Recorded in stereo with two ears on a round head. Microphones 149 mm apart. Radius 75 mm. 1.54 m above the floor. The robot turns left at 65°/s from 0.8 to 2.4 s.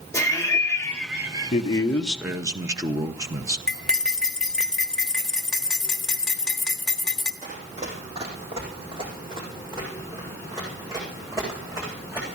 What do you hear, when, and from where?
0.1 s laughter: 15° left, 1.0 m; by 1.5 s 30° right, 1.0 m
1.5 s a man speaking: 40° left, 1.0 m; by 3.6 s 20° right, 1.0 m
3.7 s cutlery clinking: 5° left (ahead or behind), 1.4 m
7.4 s running footsteps: 45° right (ahead or behind), 5 m; by 12.3 s 15° right (ahead or behind), 7.5 m